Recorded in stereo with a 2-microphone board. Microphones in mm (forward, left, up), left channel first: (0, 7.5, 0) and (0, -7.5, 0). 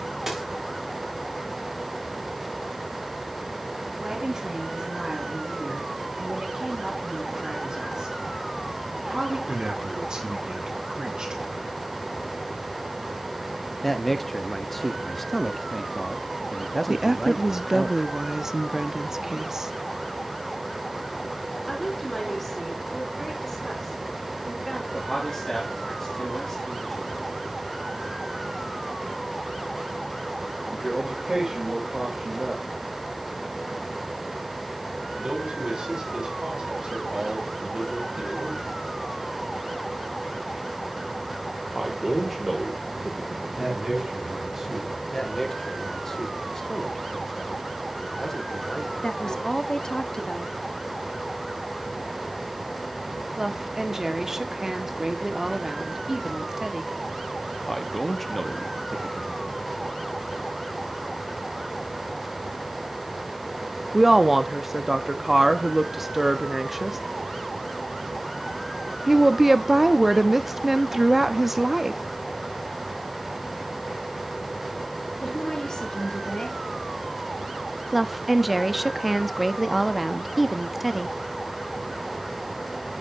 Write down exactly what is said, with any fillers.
Wagon train was a mile in the rear, and when they came up, he met driver's asked, "How do you..." And afterwards he began to preach to them. That mixture might suit my stomach, I thought, but it doesn't. The effort was doubly wise in Brendan's case. I went to my new seat and was very disgusted and found the haughty staff clerks timorous and vigilant. Your education will cost you nothing. Those who assist this process are called liberal theologians. I don't know. That mixture might suit. That mixture might suit my stomach. It doesn't like it. That was all they talked about. Fluff and Jerry shook hands gravely all around, even with Teddy. I don't know. We all want her, said Doctor Carr, who looked disturbed and anxious. He will be a byword amidst men throughout his life. But who are you seeking today? Fluff and Jerry shook hands gravely all around, even with Teddy.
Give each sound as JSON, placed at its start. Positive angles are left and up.
{"t": 0.3, "sound": "a dropped coin", "side_deg": -25, "distance_m": 6.0}
{"t": 4.0, "sound": "a woman speaking", "side_deg": -45, "distance_m": 6.0}
{"t": 9.5, "sound": "a man speaking", "side_deg": -55, "distance_m": 1.8}
{"t": 13.8, "sound": "a man speaking", "side_deg": 10, "distance_m": 0.8}
{"t": 16.9, "sound": "a woman speaking", "side_deg": -30, "distance_m": 0.5}
{"t": 21.7, "sound": "a woman speaking", "side_deg": 15, "distance_m": 5.0}
{"t": 24.9, "sound": "a man speaking", "side_deg": 25, "distance_m": 3.5}
{"t": 30.6, "sound": "a man speaking", "side_deg": -45, "distance_m": 2.5}
{"t": 35.1, "sound": "a man speaking", "side_deg": -75, "distance_m": 4.5}
{"t": 41.7, "sound": "a man speaking", "side_deg": -15, "distance_m": 2.0}
{"t": 43.6, "sound": "a man speaking", "side_deg": -35, "distance_m": 7.0}
{"t": 45.1, "sound": "a man speaking", "side_deg": 25, "distance_m": 1.8}
{"t": 49.0, "sound": "a woman speaking", "side_deg": 45, "distance_m": 0.8}
{"t": 53.4, "sound": "a woman speaking", "side_deg": -30, "distance_m": 1.4}
{"t": 57.7, "sound": "a man speaking", "side_deg": 10, "distance_m": 0.9}
{"t": 63.9, "sound": "a woman speaking", "side_deg": -15, "distance_m": 0.8}
{"t": 69.1, "sound": "a woman speaking", "side_deg": -15, "distance_m": 0.5}
{"t": 75.2, "sound": "a woman speaking", "side_deg": 60, "distance_m": 1.8}
{"t": 77.9, "sound": "a woman speaking", "side_deg": -5, "distance_m": 0.6}